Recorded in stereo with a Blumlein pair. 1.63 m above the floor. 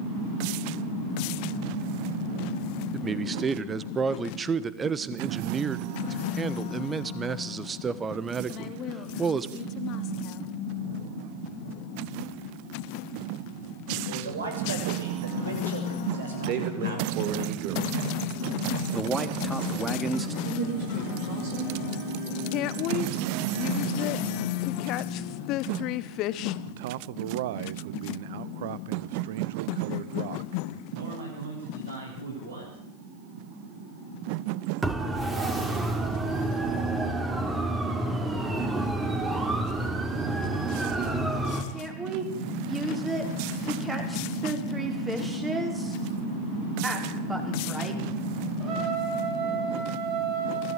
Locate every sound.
2.9 s a man speaking: 15° right, 1.3 m
8.5 s a woman speaking: 35° left, 3 m
14.1 s a man speaking: 65° right, 7 m
16.5 s a man speaking: 40° right, 4.5 m
18.9 s a man speaking: 10° right, 2.5 m
20.4 s a woman speaking: 50° right, 7 m
22.5 s a woman speaking: 40° left, 0.9 m
26.6 s a man speaking: 55° right, 1.2 m
30.9 s a man speaking: 70° right, 9.5 m
34.8 s a siren: 15° right, 3.5 m
41.7 s a woman speaking: 10° right, 5.5 m
48.6 s a trumpet: 35° right, 6 m